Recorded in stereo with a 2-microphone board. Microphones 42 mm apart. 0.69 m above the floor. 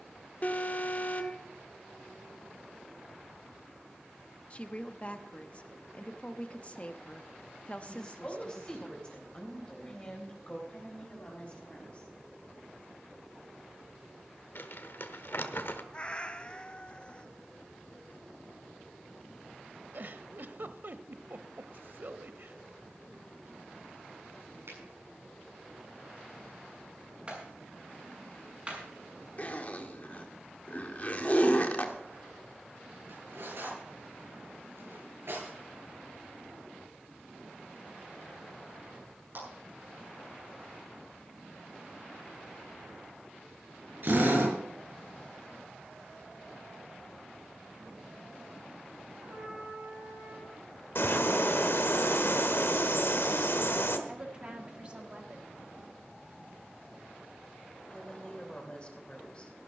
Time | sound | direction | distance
0.4 | an alarm | 40° left (ahead or behind) | 1.2 m
4.5 | a woman speaking | 35° left (ahead or behind) | 0.7 m
7.9 | a woman speaking | 25° left (ahead or behind) | 3.5 m
10.7 | a woman speaking | 30° left (ahead or behind) | 4 m
14.6 | crumpling | 65° left (ahead or behind) | 1.1 m
15.9 | a cat meowing | 25° left (ahead or behind) | 0.6 m
19.9 | a giggle | 60° right (ahead or behind) | 0.7 m
24.7 | a finger snap | 75° right (ahead or behind) | 7.5 m
27.3 | a clap | 30° right (ahead or behind) | 6.5 m
29.4 | a zipper | 40° left (ahead or behind) | 1.7 m
33.1 | cutlery clinking | 70° right (ahead or behind) | 8 m
39.4 | a clap | 55° right (ahead or behind) | 8.5 m
44.0 | a drill | 60° right (ahead or behind) | 6.5 m
49.2 | a trumpet | 70° right (ahead or behind) | 6 m
51.0 | a bird | 75° left (ahead or behind) | 1.3 m
54.1 | a woman speaking | 25° right (ahead or behind) | 1.7 m
57.9 | a woman speaking | 25° left (ahead or behind) | 3 m